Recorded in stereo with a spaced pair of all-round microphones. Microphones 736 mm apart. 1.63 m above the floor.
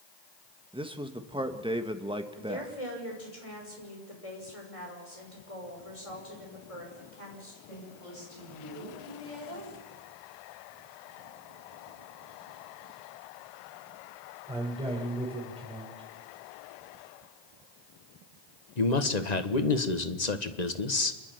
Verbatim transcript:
This was the part David liked best. Their failure to transmute the baser metals into gold resulted in the birth of chemistry. It was to you, Henrietta? I'm going with him tonight. You must have had witnesses in such a business.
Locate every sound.
0.7 s a man speaking: 5° right (ahead or behind), 1.5 m
2.4 s a woman speaking: 50° left (ahead or behind), 6 m
7.7 s a woman speaking: 65° left (ahead or behind), 8.5 m
14.5 s a man speaking: 10° right (ahead or behind), 7 m
18.8 s a man speaking: 65° left (ahead or behind), 1.6 m